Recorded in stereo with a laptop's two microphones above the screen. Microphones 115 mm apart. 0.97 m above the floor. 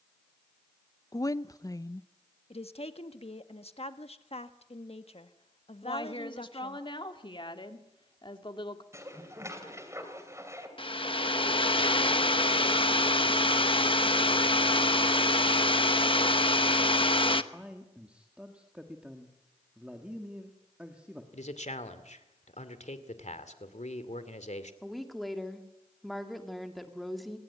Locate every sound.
1.1 s a woman speaking: 30° left (ahead or behind), 0.6 m
2.5 s a woman speaking: 60° left (ahead or behind), 1.6 m
5.8 s a woman speaking: 45° left (ahead or behind), 2.5 m
8.9 s dishes clattering: 25° right (ahead or behind), 3 m
10.8 s a hair dryer: 50° left (ahead or behind), 0.9 m
17.5 s a man speaking: 10° right (ahead or behind), 1.6 m
21.3 s a man speaking: 85° left, 2.5 m
24.8 s a woman speaking: centre (ahead or behind), 1.9 m